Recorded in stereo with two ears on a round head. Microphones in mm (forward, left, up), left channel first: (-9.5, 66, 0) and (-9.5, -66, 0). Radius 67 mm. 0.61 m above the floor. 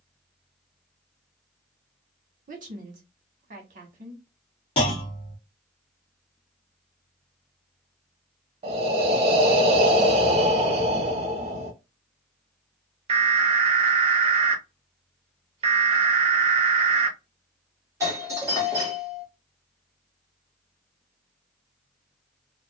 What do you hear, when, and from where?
2.5 s a woman speaking: 60° right (ahead or behind), 1.1 m
4.8 s a clunk: 40° left (ahead or behind), 1.0 m
8.6 s breathing: 40° right (ahead or behind), 0.9 m
13.1 s an alarm: 40° right (ahead or behind), 0.6 m
18.0 s a doorbell: 20° right (ahead or behind), 1.4 m